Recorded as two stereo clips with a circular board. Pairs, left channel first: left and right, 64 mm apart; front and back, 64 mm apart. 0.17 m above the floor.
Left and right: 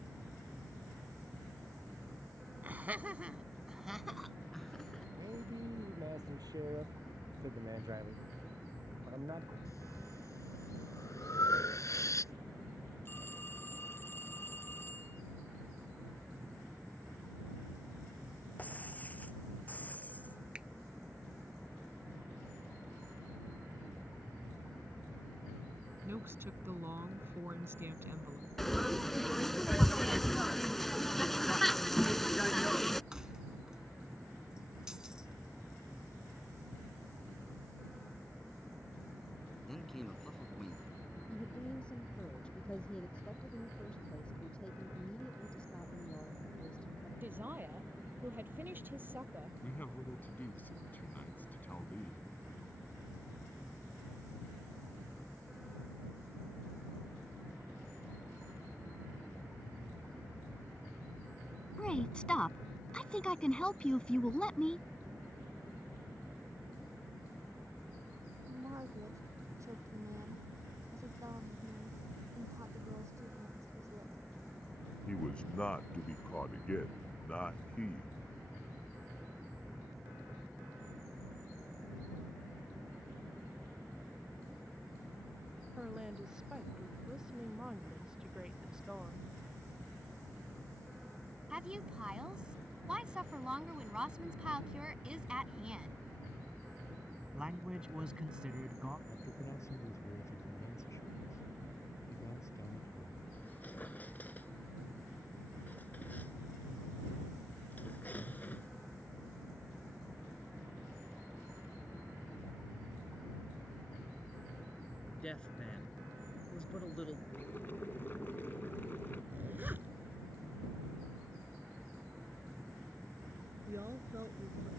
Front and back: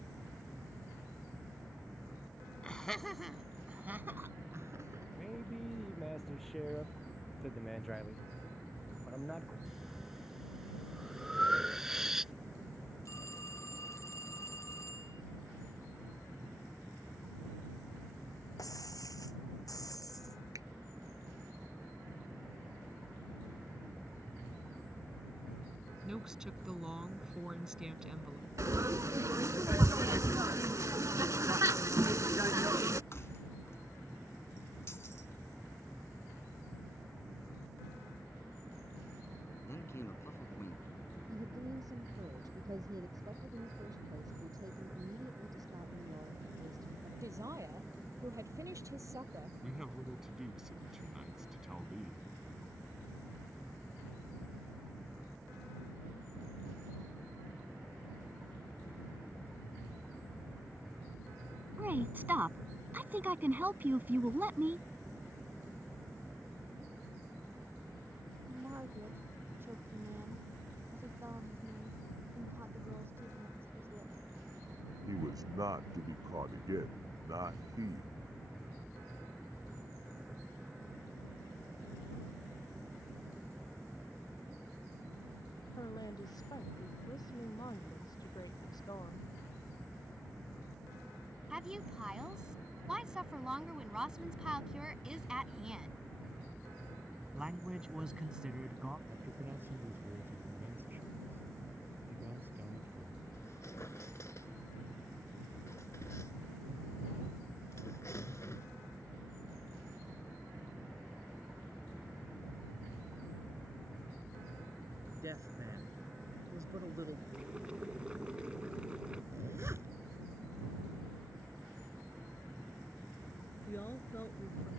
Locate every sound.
2.6 s laughter: 60° right; by 5.0 s 170° left
5.2 s a man speaking: 90° right
9.7 s breathing: 100° left
13.1 s a phone ringing: 35° left
18.6 s breaking glass: 25° left
20.6 s a finger snap: 165° right
26.0 s a woman speaking: 105° right
28.6 s frying: 175° left
33.1 s keys jangling: 15° right
39.6 s a man speaking: 10° left
41.3 s a woman speaking: 165° left
47.2 s a man speaking: 150° right
49.6 s a man speaking: 105° left
61.8 s a woman speaking: 150° left
68.5 s a woman speaking: 130° right
75.1 s a man speaking: 165° left
85.8 s a woman speaking: 10° right
91.5 s a woman speaking: 130° right
97.3 s a man speaking: 130° right
99.1 s a man speaking: 125° left
103.3 s a squeak: 30° left
115.2 s a woman speaking: 160° left
117.3 s boiling: 120° left
119.3 s a zipper: 145° right
123.7 s a woman speaking: 50° right